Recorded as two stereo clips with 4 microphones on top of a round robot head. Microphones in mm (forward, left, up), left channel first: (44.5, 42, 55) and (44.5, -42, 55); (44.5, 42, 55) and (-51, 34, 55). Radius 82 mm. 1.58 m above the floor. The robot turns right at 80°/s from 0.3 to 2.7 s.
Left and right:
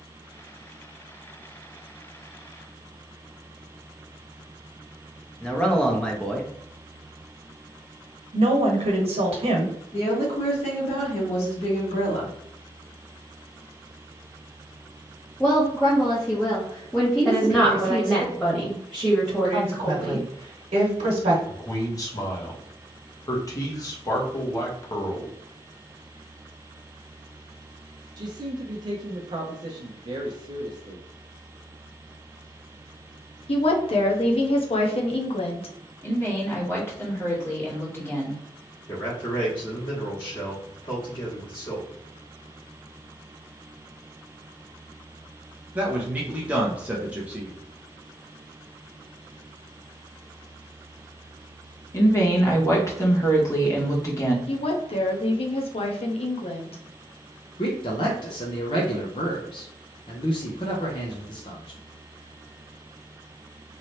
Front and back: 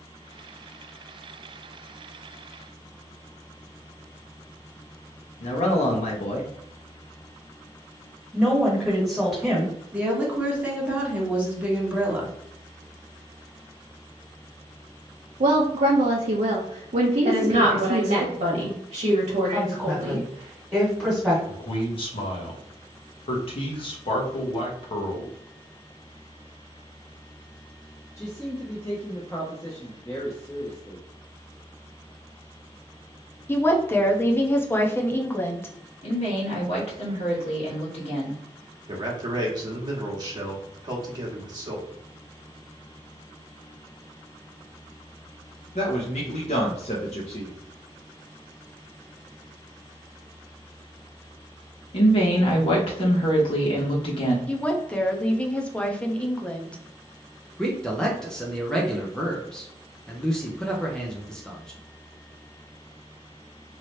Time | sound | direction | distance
5.4 | a man speaking | 10° left | 0.8 m
8.3 | a woman speaking | 85° right | 1.2 m
9.9 | a woman speaking | 110° left | 1.4 m
15.4 | a woman speaking | 165° left | 0.6 m
17.2 | a woman speaking | 165° left | 1.3 m
19.4 | a woman speaking | 90° right | 1.1 m
21.5 | a man speaking | 40° left | 1.1 m
28.2 | a man speaking | 65° right | 0.7 m
33.5 | a woman speaking | 75° left | 0.8 m
36.0 | a woman speaking | 25° left | 1.8 m
38.9 | a man speaking | 135° left | 1.4 m
45.8 | a man speaking | 20° right | 0.6 m
51.9 | a woman speaking | 35° left | 1.2 m
54.5 | a woman speaking | 85° left | 0.8 m
57.6 | a man speaking | 85° left | 0.6 m